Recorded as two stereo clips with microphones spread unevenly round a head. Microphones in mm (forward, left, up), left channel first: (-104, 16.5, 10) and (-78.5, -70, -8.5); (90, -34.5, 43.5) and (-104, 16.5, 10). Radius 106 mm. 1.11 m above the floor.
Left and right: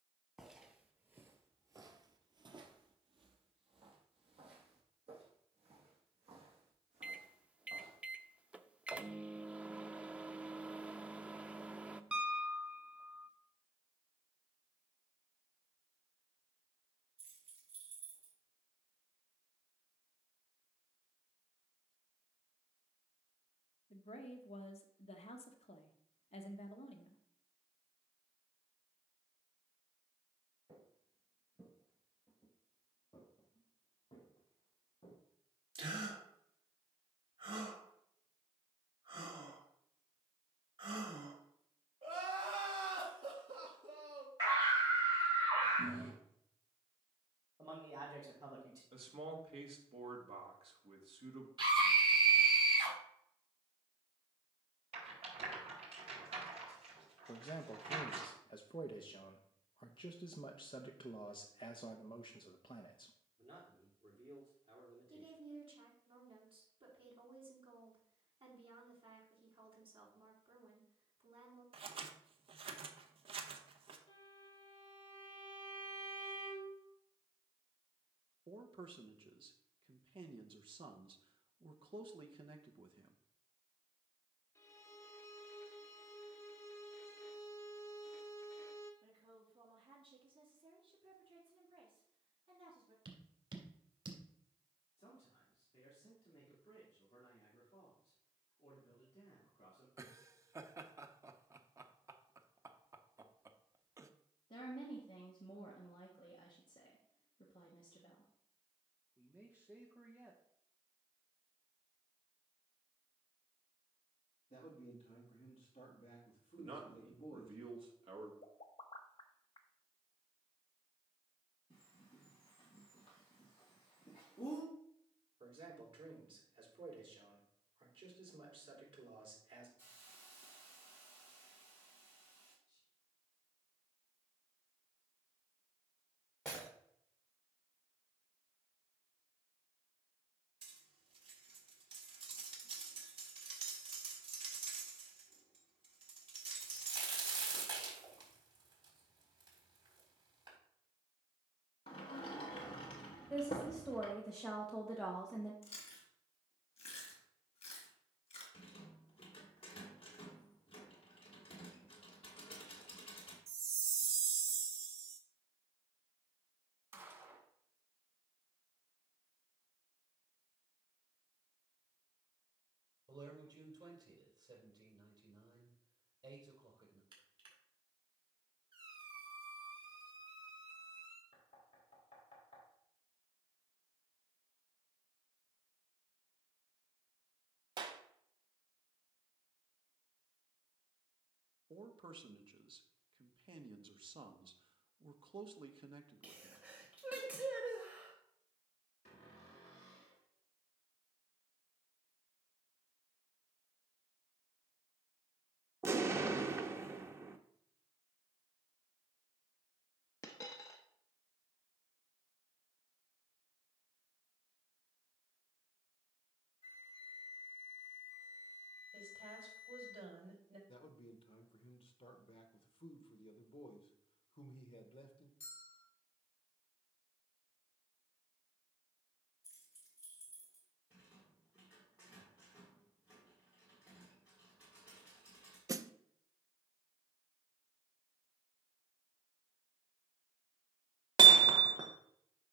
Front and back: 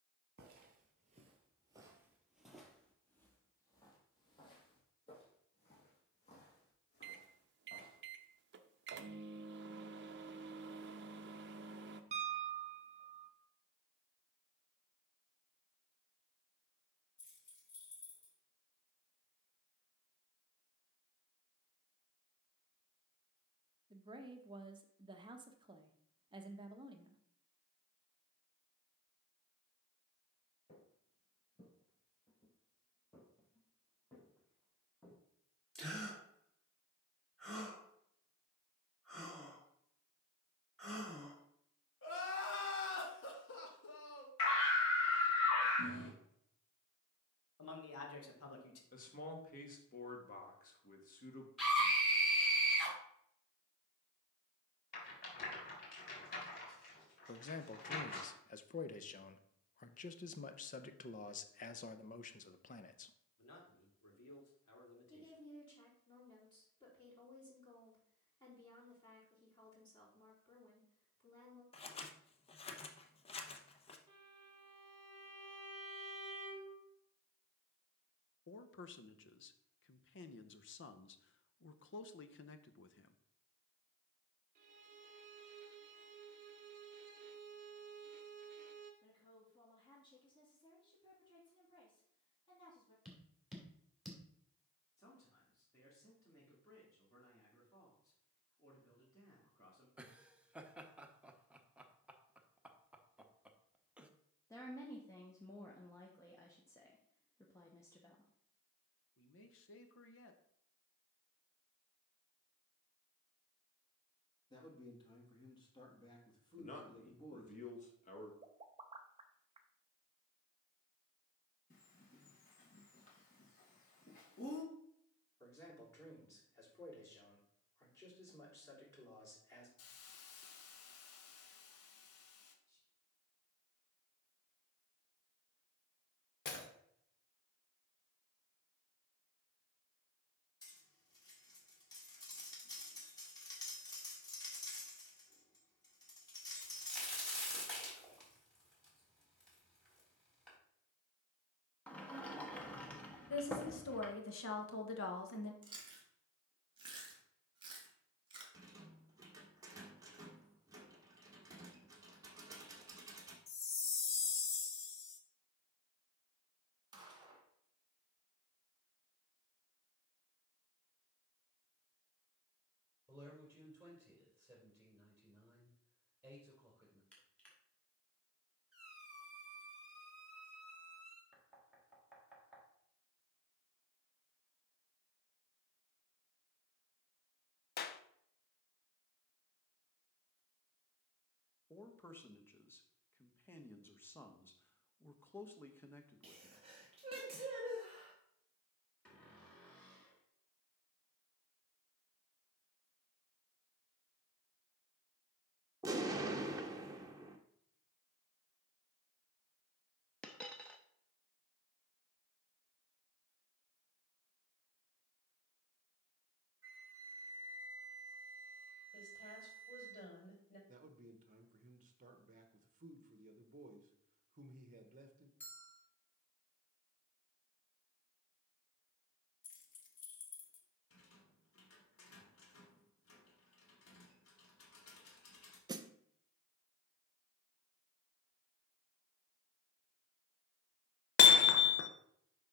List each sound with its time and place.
0.4 s footsteps: 170° right, 1.3 m; by 8.0 s 65° right, 4 m
7.0 s a microwave: 155° right, 0.6 m
12.1 s a piano: 145° right, 1.3 m
17.2 s keys jangling: 70° right, 3.5 m
23.9 s a woman speaking: 100° left, 0.9 m
30.7 s footsteps: 35° right, 1.3 m; by 35.2 s 70° left, 3 m
35.8 s a gasp: 100° right, 4 m
42.0 s crying: 45° right, 1.8 m
44.4 s a scream: straight ahead, 1.9 m
47.6 s a man speaking: 15° right, 1.5 m
48.9 s a man speaking: 65° right, 1.7 m
51.6 s a scream: 105° right, 4 m
54.9 s a rattle: 60° right, 3.5 m
57.3 s a man speaking: 40° left, 0.7 m
63.4 s a man speaking: 10° right, 2 m
65.1 s a woman speaking: 85° right, 3.5 m
71.7 s scissors: 80° right, 0.8 m
74.1 s a violin: 95° left, 3 m
78.5 s a man speaking: 45° right, 0.8 m
84.5 s a violin: 115° left, 0.8 m
89.0 s a woman speaking: 85° right, 2.5 m
93.0 s tapping: 105° right, 2.5 m
95.0 s a man speaking: 60° left, 2.5 m
100.0 s laughter: 115° right, 1.0 m
104.5 s a woman speaking: 65° left, 1.1 m
109.2 s a man speaking: 5° right, 1.1 m
114.5 s a man speaking: 55° left, 2.5 m
116.5 s a man speaking: 70° right, 1.8 m
118.4 s a pop: 100° left, 0.7 m
121.7 s a bird: 40° left, 2.5 m
125.4 s a man speaking: 90° right, 4 m
129.8 s a hiss: straight ahead, 1.1 m
132.7 s whispering: 60° left, 3 m
136.4 s breaking glass: 25° left, 1.6 m
140.6 s cutlery clinking: 85° right, 1.8 m
146.6 s a crack: 105° right, 3.5 m
151.9 s a sliding door: 65° left, 0.9 m
153.3 s a woman speaking: 15° left, 1.3 m
155.6 s chewing: 100° left, 2 m
158.5 s a rattle: 90° left, 1.4 m
163.5 s a chime: 70° right, 0.8 m
166.9 s a gunshot: 130° right, 1.7 m
173.1 s a man speaking: 110° right, 4 m
177.1 s crushing: 100° right, 2.5 m
178.7 s a squeak: 105° right, 3.5 m
181.3 s knocking: 80° left, 2 m
187.8 s a clap: 60° right, 0.6 m
191.7 s a man speaking: 95° right, 1.0 m
196.2 s a sneeze: 140° right, 1.2 m
199.1 s a cupboard door: 70° left, 3 m
205.8 s an explosion: 120° right, 0.7 m
210.2 s a dropped coin: 65° left, 0.6 m
216.6 s a flute: 85° left, 2.5 m
218.9 s a woman speaking: 70° right, 4.5 m
220.7 s a man speaking: 120° left, 0.9 m
225.4 s a bell: 70° left, 3 m
229.4 s keys jangling: 35° left, 1.0 m
230.9 s a rattle: 10° left, 2 m
235.7 s a snare drum: 125° right, 0.5 m
241.2 s hammering: 50° right, 0.7 m